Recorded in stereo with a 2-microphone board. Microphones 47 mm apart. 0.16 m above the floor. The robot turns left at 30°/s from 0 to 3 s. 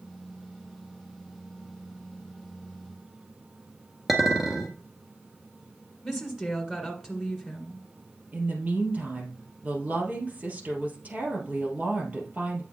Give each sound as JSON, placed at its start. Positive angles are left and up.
{"t": 4.1, "sound": "a clink", "side_deg": -5, "distance_m": 1.5}
{"t": 6.0, "sound": "a woman speaking", "side_deg": -5, "distance_m": 1.9}
{"t": 8.3, "sound": "a woman speaking", "side_deg": -35, "distance_m": 3.5}